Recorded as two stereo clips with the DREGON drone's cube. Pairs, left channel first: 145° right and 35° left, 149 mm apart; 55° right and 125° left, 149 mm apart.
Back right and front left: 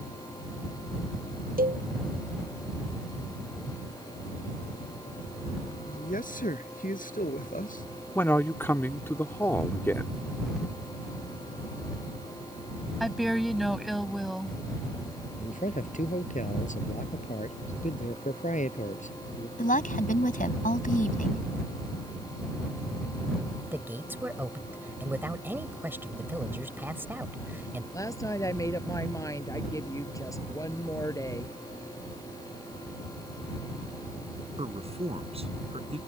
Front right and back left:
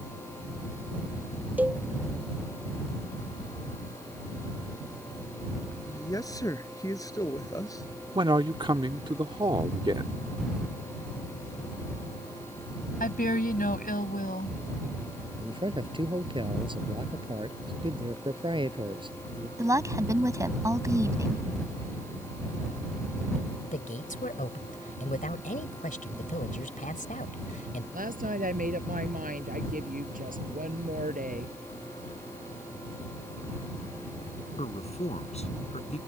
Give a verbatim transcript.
Yes, sir. He is still with us. When are you coming to the hall again? I bear you no ill will. In front of two hotels, a block apart, stood their proprietors. Luck had been with him all the evening. The gates were opened, and without any question the villagers passed out. And last night I made up my mind I'd give you just one more day. Her reforms, her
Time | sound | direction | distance
1.6 | a cowbell | 45° left | ?
5.9 | a man speaking | 120° right | ?
8.2 | a man speaking | 150° left | ?
13.0 | a woman speaking | 55° right | ?
15.4 | a man speaking | straight behind | ?
19.6 | a woman speaking | 170° right | ?
23.6 | a man speaking | 40° right | ?
27.9 | a woman speaking | 145° left | ?
34.6 | a man speaking | 15° right | ?